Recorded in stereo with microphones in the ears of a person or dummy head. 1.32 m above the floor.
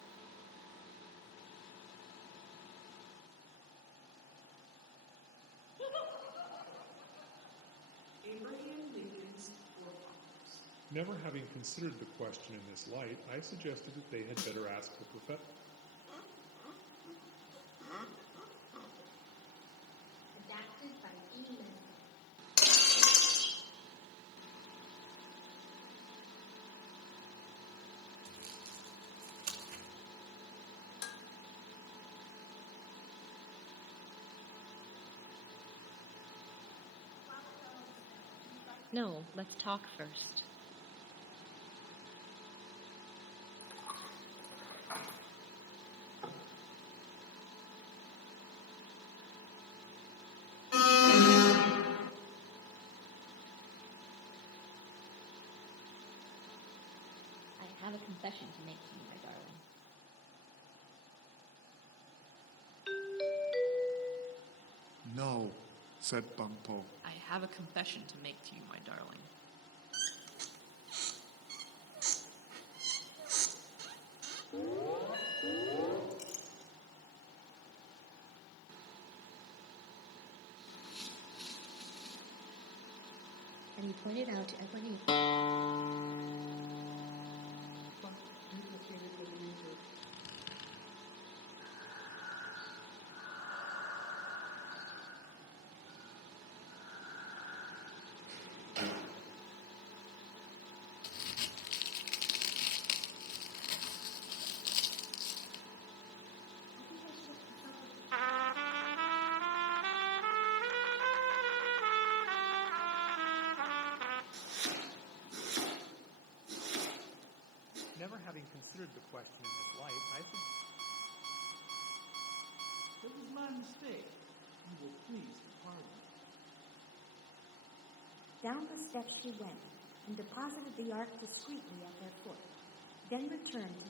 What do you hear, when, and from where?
5.8 s laughter: 35° left (ahead or behind), 1.8 m; by 7.5 s 55° left (ahead or behind), 3.5 m
8.2 s a woman speaking: 85° right, 4 m
10.9 s a man speaking: 45° right (ahead or behind), 1.0 m
14.4 s a snare drum: 80° left, 1.5 m
16.1 s laughter: 5° right (ahead or behind), 3 m
20.3 s a woman speaking: 25° left (ahead or behind), 4.5 m
22.6 s breaking glass: 50° left (ahead or behind), 4.5 m
28.2 s sawing: 55° right (ahead or behind), 2.5 m
31.0 s dishes clattering: 70° left (ahead or behind), 1.5 m
37.1 s a woman speaking: 15° left (ahead or behind), 7.5 m
38.9 s a woman speaking: 5° right (ahead or behind), 0.5 m
43.6 s a dropped coin: 5° left (ahead or behind), 3.5 m
46.2 s knocking: 15° right (ahead or behind), 3.5 m
50.7 s an alarm: 80° left, 1.2 m
57.6 s a woman speaking: 25° right (ahead or behind), 0.8 m
62.9 s a doorbell: 5° left (ahead or behind), 0.8 m
65.0 s a man speaking: 60° right (ahead or behind), 0.8 m
67.0 s a woman speaking: 75° right (ahead or behind), 1.0 m
69.9 s a squeak: 55° right (ahead or behind), 1.2 m
74.5 s an alarm: 25° left (ahead or behind), 4.5 m
76.1 s a clink: 35° left (ahead or behind), 5 m
80.6 s a bird: 5° right (ahead or behind), 9 m
83.8 s a woman speaking: 45° right (ahead or behind), 1.2 m
85.1 s a guitar: 30° left (ahead or behind), 0.7 m
88.0 s a woman speaking: 35° left (ahead or behind), 2.5 m
90.0 s a squeak: 60° left (ahead or behind), 5 m
91.6 s breathing: 20° right (ahead or behind), 9.5 m
98.3 s a drawer: 40° right (ahead or behind), 4.5 m
101.0 s a crack: 55° left (ahead or behind), 1.8 m
106.8 s a woman speaking: 20° left (ahead or behind), 3.5 m
108.1 s a trumpet: 75° right (ahead or behind), 0.7 m
114.3 s chopping: 65° right (ahead or behind), 7 m
118.0 s a man speaking: 10° left (ahead or behind), 1.0 m
119.4 s an alarm clock: 70° right (ahead or behind), 7 m
123.0 s a woman speaking: 85° right, 1.4 m
128.4 s a woman speaking: 10° left (ahead or behind), 2.5 m